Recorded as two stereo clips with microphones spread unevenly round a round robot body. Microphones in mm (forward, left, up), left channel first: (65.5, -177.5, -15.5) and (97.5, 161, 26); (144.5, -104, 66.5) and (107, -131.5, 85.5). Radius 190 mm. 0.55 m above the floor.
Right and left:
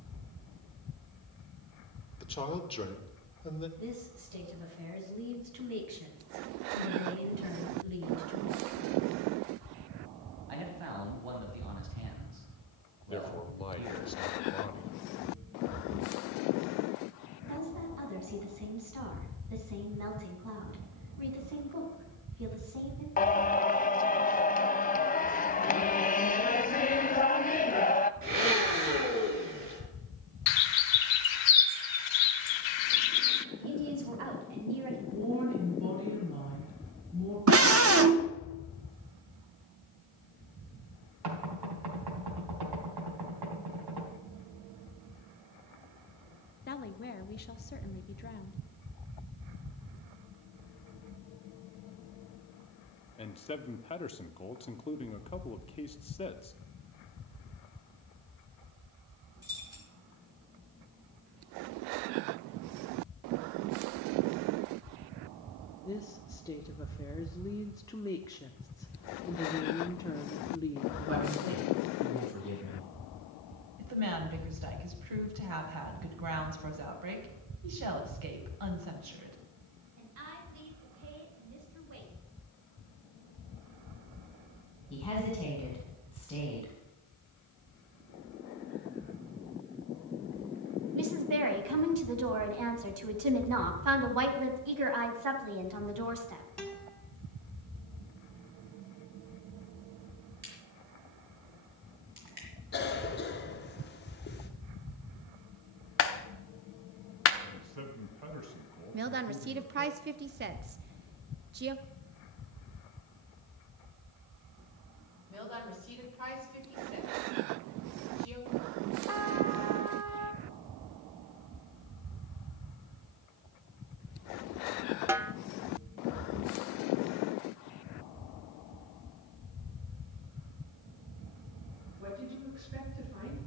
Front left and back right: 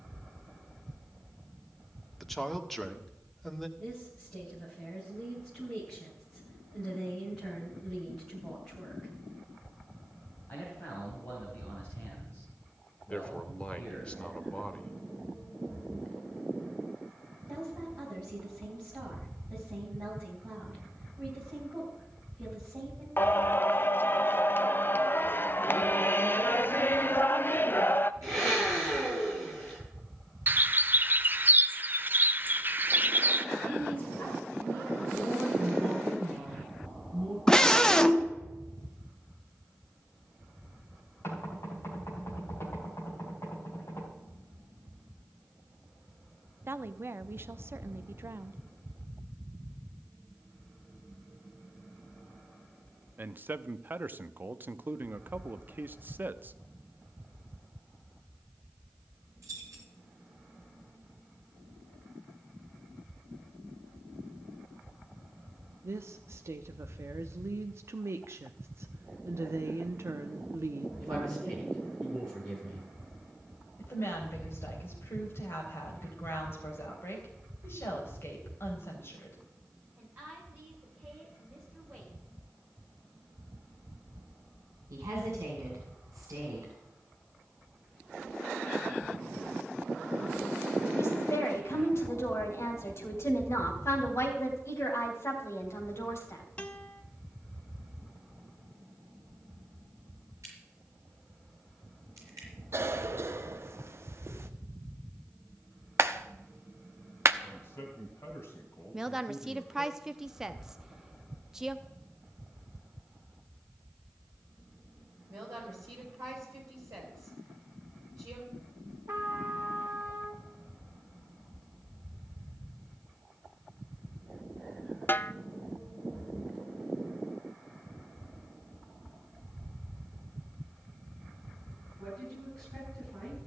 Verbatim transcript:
The child drank, and then... This state of affairs leads to makeshifts, and they in turn lead to mystery. I have found one of the honest hands. Therefore, life is not a body. Does that other see the same star, the same melting cloud, read the same book, feel the same... Where we shall certainly be drowned. And seven Patterson Colts, including a couple of cased sets. This state of affairs leads to makeshifts, and they in turn lead... If I mistake, you will forgive me. If the man Bickersdyke is proved to have had good grounds for his outbreak, he shall escape uncensured. And I leave the case to Mister Wayne. He hesitated, stayed. Missus Barry, coming to the door in answer to a timid knock, found a white-lipped, eager-eyed suppliant on the doorstep. Mailed on receipt of price fifty cents. Geo. Mailed on receipt of price fifty cents. Geo. What did you expect to find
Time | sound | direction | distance
2.2 | a man speaking | 30° right | 1.8 m
3.8 | a woman speaking | 125° left | 4.5 m
10.5 | a man speaking | 95° left | 3.5 m
13.1 | a man speaking | 25° right | 2 m
17.4 | a woman speaking | 140° left | 4.5 m
23.2 | singing | 25° right | 0.6 m
28.2 | a blender | 155° left | 9 m
30.5 | a bird | 95° right | 0.6 m
33.6 | a woman speaking | 90° left | 5 m
35.1 | a woman speaking | 160° left | 6.5 m
37.5 | a scream | 55° left | 0.9 m
41.2 | knocking | 65° left | 3.5 m
46.7 | a woman speaking | 95° right | 0.9 m
53.2 | a man speaking | 85° right | 0.7 m
59.4 | keys jangling | 165° left | 2.5 m
65.8 | a woman speaking | 155° right | 0.7 m
71.0 | a man speaking | 145° left | 5.5 m
73.8 | a woman speaking | 55° left | 3.5 m
80.0 | a woman speaking | 145° left | 3 m
84.9 | a woman speaking | 175° right | 3 m
90.9 | a woman speaking | 50° left | 3 m
96.6 | a guitar | 10° right | 1.9 m
100.4 | a crack | 150° left | 4 m
102.7 | a cough | 110° right | 1.4 m
106.0 | a clap | 100° right | 1.1 m
107.4 | a man speaking | 60° left | 3.5 m
108.9 | a woman speaking | 80° left | 0.6 m
115.3 | a woman speaking | 165° left | 4 m
119.1 | a trumpet | 165° left | 0.6 m
125.1 | a snare drum | straight ahead | 0.6 m
132.0 | a woman speaking | 150° left | 7.5 m